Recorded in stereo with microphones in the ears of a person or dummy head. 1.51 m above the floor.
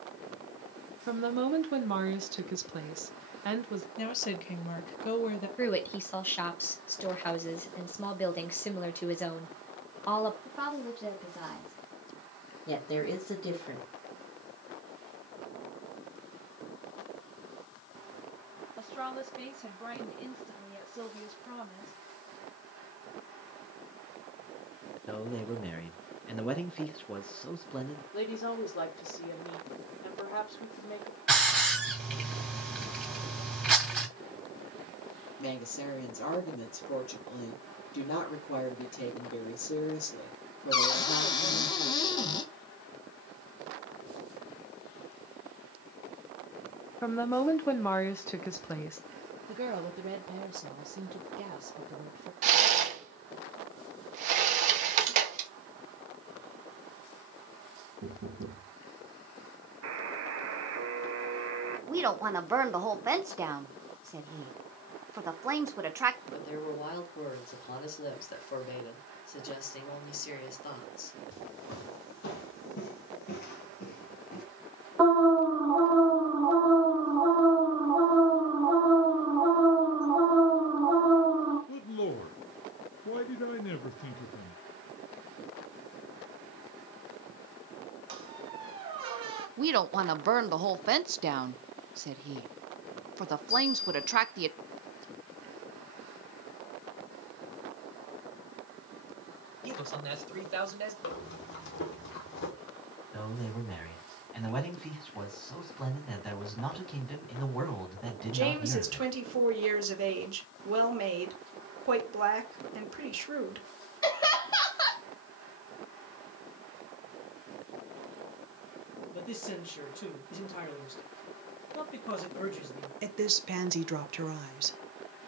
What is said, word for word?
From the moment when Marius took his place, and was... Now, said King Mark, go where the... Through it he saw shops, storehouses, and small buildings similar to his own. All up... He probably lifted up his eyes. Yet there is a difference. Estralla's face had brightened instantly at Sylvia's promise. So they were married, and the wedding feast was so splendid. Ladies always like to see a meet, and perhaps we could make a... Mangasarian's arguments, fortunately, do not require to be taken very seriously, for they are not... From the moment when Marius took his place, the girl with the red parasol seemed to gasp at the word for... We don't want to burn the whole fence down, said he, for the flames would attract... But there were wild words upon his lips that forbade him, suggesting only serious thoughts. Good Lord, why did I never think of him? We don't want to burn the whole fence down, said he, for the flames would attract the... He looks on as three thousand as... So they were married, and the wedding feast was so splendid that there was not a kingdom in the world that did James not hear. Is twenty-four years of age, well made, quite black, and pretty shrewd. But this censure, too, is entirely mistaken. Not because it urges me... At this, Pansy dropped her eyes.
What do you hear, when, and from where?
1.1 s a woman speaking: 80° right, 0.9 m
4.0 s a woman speaking: 45° left (ahead or behind), 1.0 m
5.6 s a woman speaking: 10° left (ahead or behind), 1.1 m
10.4 s a woman speaking: centre (ahead or behind), 2.5 m
12.7 s a woman speaking: 25° left (ahead or behind), 2 m
18.8 s a woman speaking: centre (ahead or behind), 2 m
25.1 s a man speaking: 5° left (ahead or behind), 0.7 m
28.1 s a woman speaking: 75° left (ahead or behind), 3 m
31.3 s a hiss: centre (ahead or behind), 3 m
35.4 s a woman speaking: 75° left (ahead or behind), 2.5 m
40.7 s a cupboard door: 25° left (ahead or behind), 0.9 m
47.0 s a woman speaking: 10° left (ahead or behind), 0.8 m
49.5 s a woman speaking: 40° right (ahead or behind), 1.1 m
52.4 s a rattle: 45° right (ahead or behind), 1.5 m
58.0 s knocking: 65° right (ahead or behind), 1.2 m
59.8 s a buzzer: 75° right (ahead or behind), 1.4 m
61.9 s a woman speaking: 15° right (ahead or behind), 1.0 m
66.3 s a man speaking: 50° left (ahead or behind), 2 m
71.3 s footsteps: 65° left (ahead or behind), 3.5 m; by 74.5 s 40° left (ahead or behind), 1.8 m
75.0 s an alarm: 10° right (ahead or behind), 1.9 m
81.7 s a man speaking: 60° left (ahead or behind), 0.6 m
88.1 s a squeak: 35° right (ahead or behind), 1.1 m
89.6 s a woman speaking: 60° right (ahead or behind), 0.6 m
93.5 s a bell: 15° left (ahead or behind), 0.6 m
99.6 s a man speaking: 75° right (ahead or behind), 3 m
101.0 s breathing: 60° left (ahead or behind), 1.8 m
103.1 s a man speaking: centre (ahead or behind), 3.5 m
108.3 s a woman speaking: 85° right, 2.5 m
114.0 s laughter: 20° left (ahead or behind), 1.3 m
119.1 s a man speaking: 45° left (ahead or behind), 2.5 m
123.0 s a woman speaking: 55° right (ahead or behind), 1.4 m